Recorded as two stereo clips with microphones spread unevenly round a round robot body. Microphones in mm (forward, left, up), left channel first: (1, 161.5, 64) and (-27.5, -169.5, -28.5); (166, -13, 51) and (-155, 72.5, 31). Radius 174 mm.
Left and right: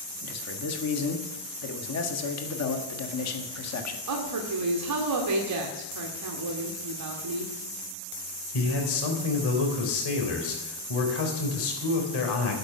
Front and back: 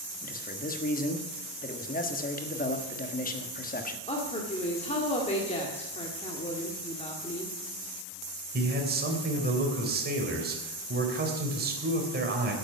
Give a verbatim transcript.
It is for this reason that it was necessary to develop the definition of perception. Of Hercules, how of Ajax, cried Count William from the balcony. He had something of the look of sailors who were accustomed to screw up their eye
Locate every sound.
0.2 s a man speaking: 45° left, 1.6 m
4.1 s a woman speaking: 85° right, 1.7 m
8.5 s a man speaking: 105° left, 3.5 m